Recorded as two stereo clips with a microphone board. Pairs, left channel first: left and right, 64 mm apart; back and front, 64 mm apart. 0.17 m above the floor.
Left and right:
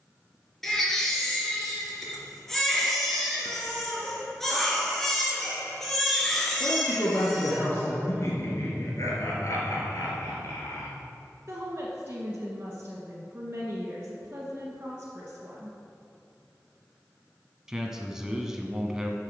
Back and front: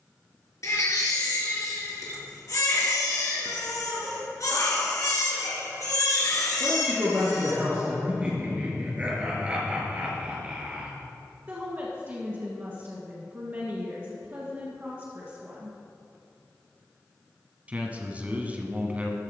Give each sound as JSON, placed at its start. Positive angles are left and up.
{"t": 0.6, "sound": "a baby crying", "azimuth_deg": 175, "distance_m": 2.5}
{"t": 6.6, "sound": "a man speaking", "azimuth_deg": 40, "distance_m": 2.0}
{"t": 8.1, "sound": "laughter", "azimuth_deg": 70, "distance_m": 3.0}
{"t": 11.5, "sound": "a woman speaking", "azimuth_deg": -40, "distance_m": 1.9}
{"t": 17.7, "sound": "a man speaking", "azimuth_deg": -20, "distance_m": 1.2}